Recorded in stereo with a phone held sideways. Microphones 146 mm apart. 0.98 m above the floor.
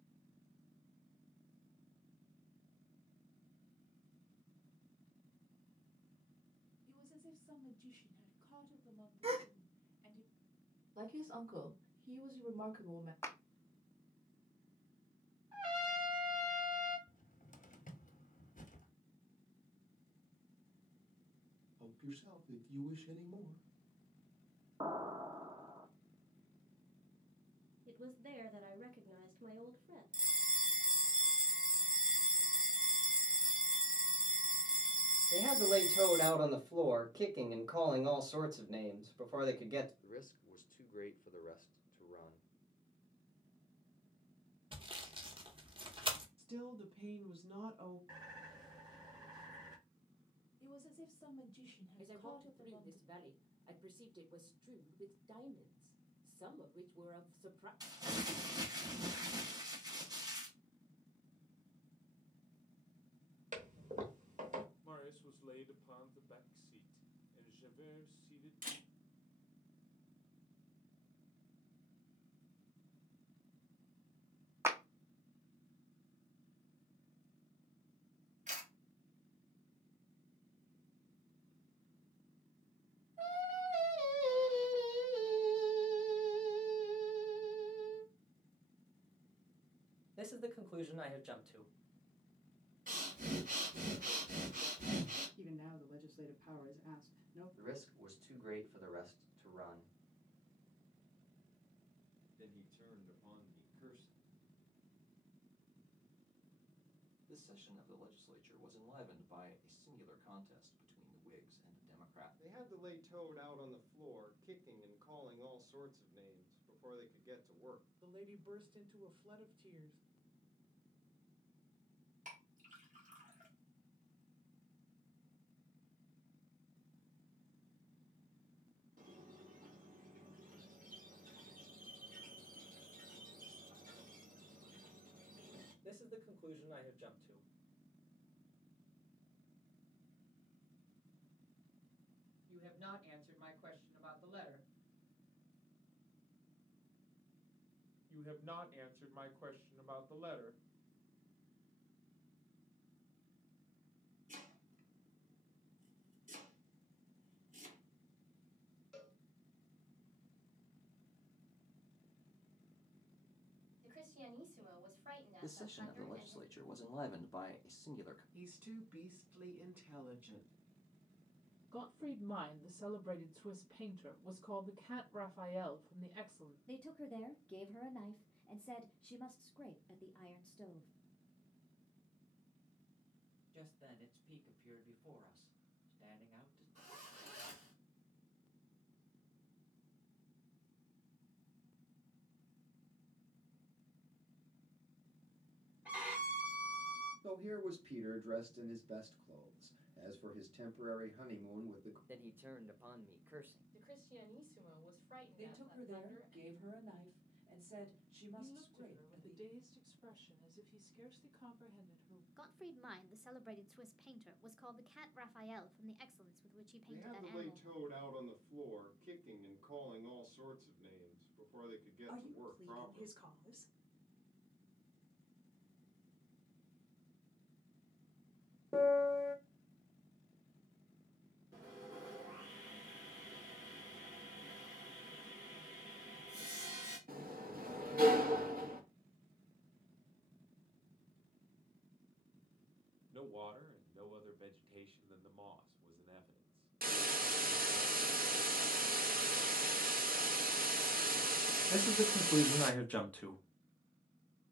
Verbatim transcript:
It was as if some magician had caught up the mountain, and it... Like his uncle, he was a remarkable man. Help yourself if you wish any more. It was there that I recognized my old friend. They had to lay Toad out on the floor, kicking and calling all sorts of names before they could get... The risk was too great for the rest to run. Still, the pain was not over. It was as if some magician had... As I walked through this valley, I perceived it was strewn with diamonds, some of which were of surprise. Marius was laid upon the back seat, and Javert seated... This is the conclusion I have jumped to. Even now, the legislative power is asked. No. The risk was too great for the rest to run. Then he turned upon the cursed. This session of the legislature was enlivened by a singular contest between the Whigs and the Democrats. They had to lay Toad out on the floor, kicking and calling all sorts of names before they could get to work. The lady burst into a flood of tears. This is the conclusion I have jumped to. You have not answered my question about the letter. You have not answered my question about the letter. Was frightened at the session of the legislature was enlivened by a singular... He's too beastly intelligent. Gottfried Mind, the celebrated Swiss painter, was called the Cat Raphael from the excellent... They took her there, gave her a knife, and said she must scrape at the iron stove. Just then its peak appeared before us, standing out to... So here was Peter dressed in his best clothes, as for his temporary honeymoon with the... Then he turned upon me, cursing. The Christianissima was frightened. They took her there, gave her a knife, and said she must scrape with a dazed expression, as if he scarcely comprehended her. Gottfried Mind, the celebrated Swiss painter, was called the Cat Raphael from the excellence with which he painted that animal. They had to lay Toad out on the floor, kicking and calling all sorts of names before they could get Are to work properly. Are you pleading his cause? No water and no other vegetation than the moss was in evidence. This is the conclusion I have jumped to.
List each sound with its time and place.
6.9 s a woman speaking: 25° right (ahead or behind), 2 m
9.2 s a gasp: 45° right (ahead or behind), 0.7 m
10.9 s a woman speaking: 75° right (ahead or behind), 1.7 m
13.2 s a clap: 20° left (ahead or behind), 0.5 m
15.5 s a trumpet: 30° right (ahead or behind), 1.8 m
17.1 s a cupboard door: 65° left (ahead or behind), 0.7 m
21.8 s a man speaking: 40° right (ahead or behind), 1.5 m
24.8 s an explosion: 35° right (ahead or behind), 0.6 m
27.9 s a woman speaking: 70° right (ahead or behind), 0.7 m
30.1 s a bell: 5° right (ahead or behind), 0.5 m
35.3 s a man speaking: 25° right (ahead or behind), 1.3 m
40.0 s a man speaking: 65° left (ahead or behind), 0.5 m
44.7 s sawing: 35° right (ahead or behind), 0.8 m
46.4 s a woman speaking: 40° right (ahead or behind), 0.7 m
48.1 s a bird: 25° right (ahead or behind), 1.7 m
50.6 s a woman speaking: 25° left (ahead or behind), 0.8 m
52.0 s a woman speaking: 30° right (ahead or behind), 1.2 m
57.8 s crumpling: 25° right (ahead or behind), 0.8 m
63.5 s a toilet flushing: 60° right (ahead or behind), 1.1 m
64.8 s a man speaking: 30° left (ahead or behind), 0.8 m
68.6 s a camera shutter: 65° right (ahead or behind), 1.2 m
74.6 s a clap: 15° right (ahead or behind), 0.6 m
78.5 s a camera shutter: 55° right (ahead or behind), 1.3 m
83.2 s singing: 50° right (ahead or behind), 1.6 m
90.2 s a man speaking: 5° right (ahead or behind), 1.0 m
92.9 s breathing: 70° right (ahead or behind), 1.5 m
95.4 s a man speaking: 70° right (ahead or behind), 2 m
97.6 s a man speaking: 45° right (ahead or behind), 2 m
102.4 s a man speaking: 65° right (ahead or behind), 2.5 m
107.3 s a man speaking: 55° right (ahead or behind), 1.9 m
112.4 s a man speaking: 25° right (ahead or behind), 1.0 m
118.0 s a woman speaking: 35° right (ahead or behind), 1.0 m
122.2 s a clink: 60° right (ahead or behind), 1.6 m
129.0 s a squeak: 70° right (ahead or behind), 0.9 m
135.8 s a man speaking: 55° right (ahead or behind), 2 m
142.5 s a woman speaking: 45° right (ahead or behind), 2 m
148.1 s a woman speaking: 15° right (ahead or behind), 1.0 m
154.3 s chopping: 65° right (ahead or behind), 1.6 m
158.9 s a cowbell: centre (ahead or behind), 1.1 m
163.8 s a woman speaking: 60° right (ahead or behind), 2.5 m
165.4 s a man speaking: 25° left (ahead or behind), 0.5 m
168.3 s a woman speaking: 10° right (ahead or behind), 1.4 m
171.7 s a woman speaking: 25° right (ahead or behind), 1.9 m
176.7 s a woman speaking: 10° left (ahead or behind), 0.5 m
183.5 s a man speaking: 40° right (ahead or behind), 1.7 m
186.8 s a zipper: 55° right (ahead or behind), 1.9 m
195.8 s a violin: 10° right (ahead or behind), 1.0 m
197.2 s a man speaking: 45° right (ahead or behind), 0.7 m
202.1 s a man speaking: 15° right (ahead or behind), 0.6 m
203.7 s a woman speaking: 65° right (ahead or behind), 2.5 m
205.4 s a woman speaking: 45° right (ahead or behind), 2.0 m
208.4 s a woman speaking: 30° right (ahead or behind), 1.8 m
212.4 s a woman speaking: 5° right (ahead or behind), 0.5 m
216.9 s a man speaking: 55° right (ahead or behind), 1.7 m
222.1 s a woman speaking: 35° right (ahead or behind), 1.4 m
228.7 s a piano: centre (ahead or behind), 0.8 m
231.5 s sawing: 25° right (ahead or behind), 1.8 m
237.1 s a sliding door: 85° right, 0.8 m
243.1 s a man speaking: 40° right (ahead or behind), 0.7 m
246.8 s a hiss: 80° right, 0.7 m
251.7 s a man speaking: 10° left (ahead or behind), 0.8 m